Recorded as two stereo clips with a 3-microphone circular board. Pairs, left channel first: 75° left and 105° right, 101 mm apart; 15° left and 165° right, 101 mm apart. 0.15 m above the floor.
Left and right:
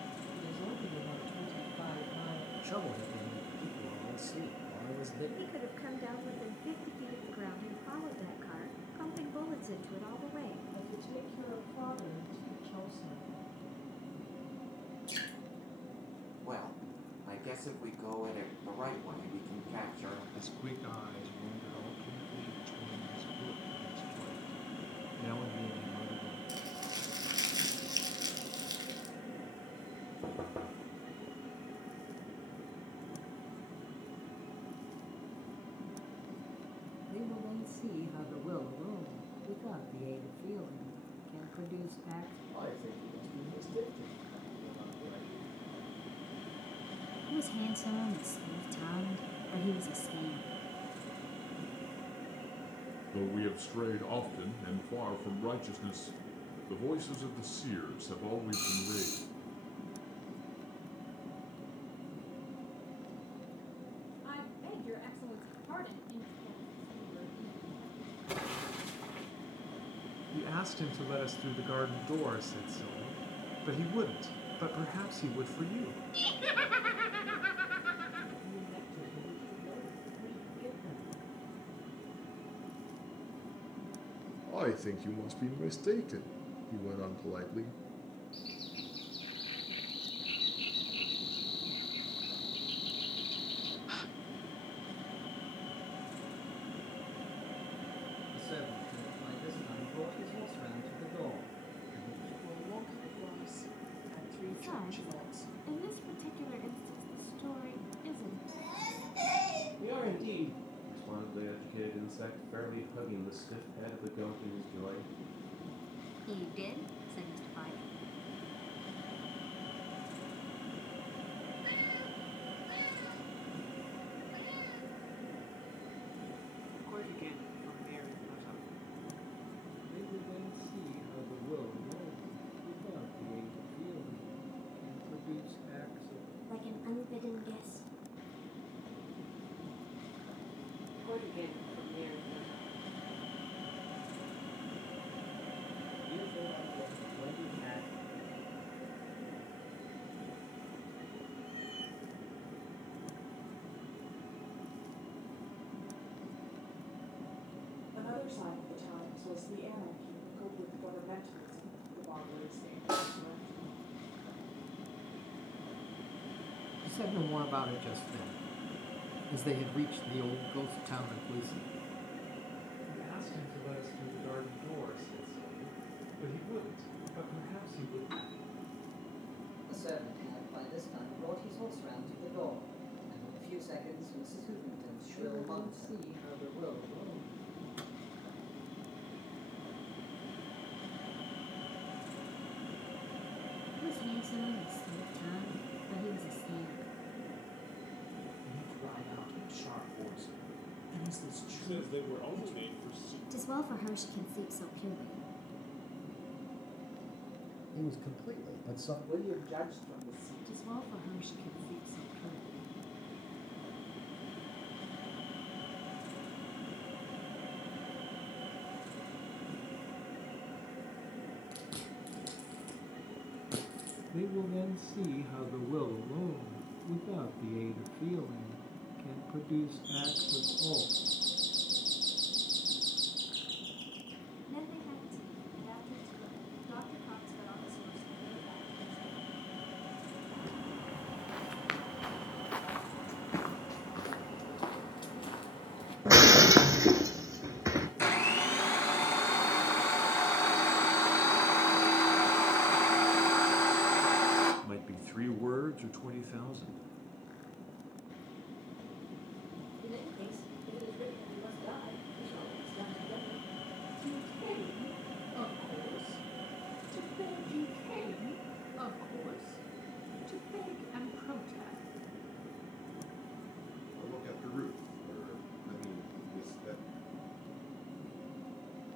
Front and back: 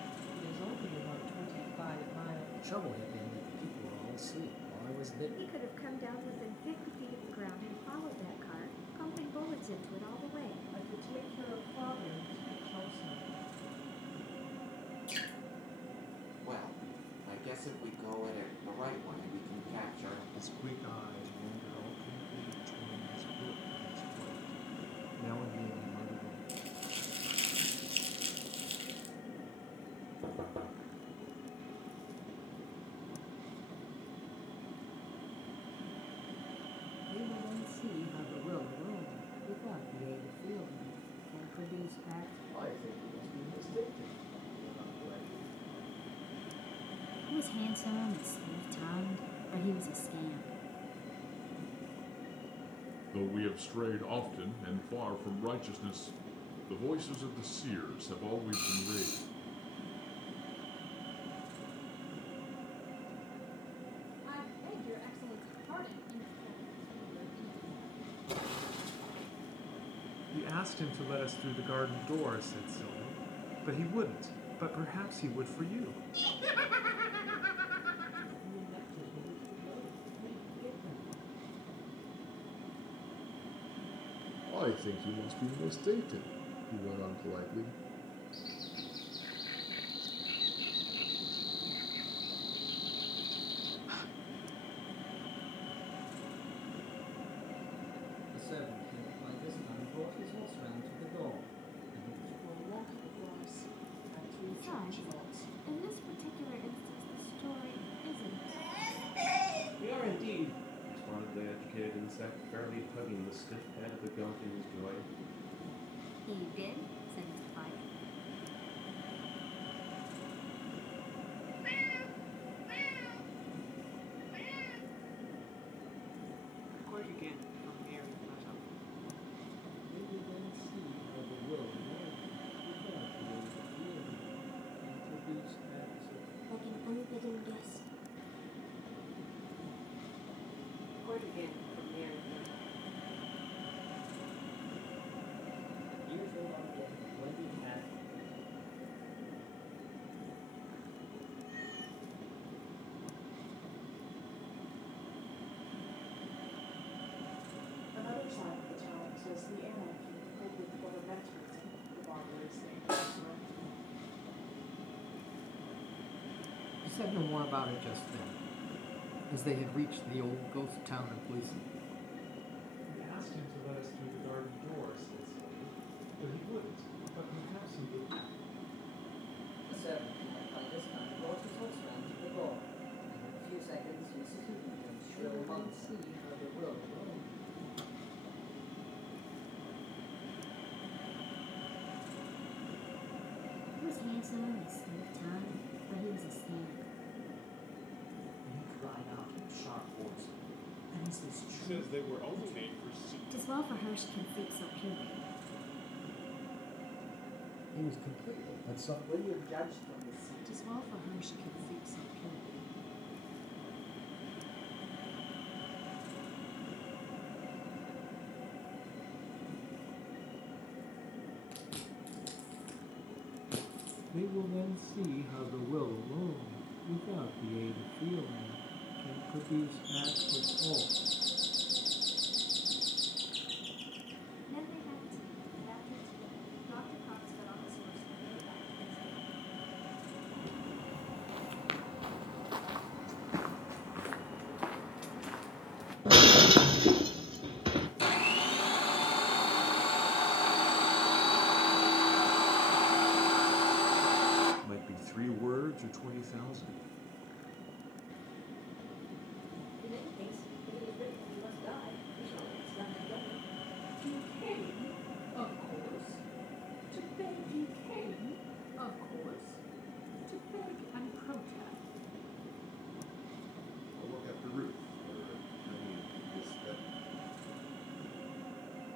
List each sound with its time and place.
0.3 s a woman speaking: 95° left, 4.5 m
2.5 s a man speaking: 145° right, 1.4 m
5.4 s a woman speaking: 45° right, 1.5 m
10.7 s a woman speaking: 95° left, 4 m
15.1 s dripping: 120° left, 3.5 m
16.4 s a man speaking: 165° right, 4 m
20.4 s a man speaking: 5° left, 1.4 m
26.5 s crumpling: 155° right, 1.3 m
30.2 s knocking: 170° right, 3 m
37.1 s a man speaking: 140° right, 1.2 m
42.5 s a man speaking: 85° right, 6 m
47.3 s a woman speaking: 55° left, 1.2 m
53.1 s a man speaking: 120° left, 1.5 m
58.5 s a dropped coin: 90° right, 4 m
64.2 s a woman speaking: 145° left, 5.5 m
68.3 s an explosion: straight behind, 6.5 m
70.3 s a man speaking: 120° right, 1.3 m
76.1 s laughter: 5° left, 1.2 m
78.4 s a man speaking: 175° left, 3.5 m
84.5 s a man speaking: 165° left, 1.8 m
88.3 s a bird: 60° left, 0.8 m
93.9 s a gasp: 160° left, 0.5 m
98.3 s a man speaking: 175° left, 2.0 m
102.4 s a woman speaking: 20° right, 2.5 m
104.5 s a woman speaking: 50° left, 1.1 m
108.5 s a baby crying: 90° right, 1.9 m
109.8 s a man speaking: 70° right, 2.5 m
116.3 s a woman speaking: 145° left, 1.2 m
121.6 s a cat meowing: 65° right, 0.7 m
126.8 s a woman speaking: 115° right, 1.3 m
129.9 s a man speaking: 175° right, 1.8 m
136.5 s a woman speaking: 175° right, 5 m
141.0 s a woman speaking: 60° right, 9 m
146.1 s a man speaking: 170° right, 5 m
151.4 s a cat meowing: 70° left, 1.5 m
157.9 s a woman speaking: 100° right, 6.5 m
162.9 s a snare drum: 55° right, 9 m
166.8 s a man speaking: 135° right, 1.0 m
172.9 s a man speaking: 170° right, 4 m
178.1 s a piano: 165° left, 7 m
179.7 s a man speaking: 50° right, 7 m
185.1 s a man speaking: 70° right, 5 m
187.8 s a microwave: 175° right, 1.4 m
193.8 s a woman speaking: 150° left, 1.4 m
198.4 s a man speaking: 100° right, 4 m
201.5 s a man speaking: 95° left, 2.5 m
203.3 s a woman speaking: 80° left, 1.3 m
207.8 s a man speaking: 30° left, 2.5 m
209.1 s a woman speaking: 80° right, 8 m
210.4 s a woman speaking: 120° left, 1.0 m
221.5 s chewing: 60° right, 3 m
224.1 s a man speaking: 150° right, 1.0 m
229.8 s a doorbell: 75° right, 3.5 m
234.5 s a woman speaking: 50° left, 1.8 m
240.3 s footsteps: 165° right, 1.8 m; by 245.9 s 105° left, 2.5 m
246.1 s breaking glass: 155° right, 0.8 m
248.0 s a blender: 10° left, 1.9 m
254.6 s a man speaking: 155° right, 1.2 m
259.8 s a man speaking: 95° right, 8.5 m
264.0 s a woman speaking: 55° right, 3.5 m
267.5 s a woman speaking: 30° right, 1.3 m
274.0 s a man speaking: 150° left, 2.5 m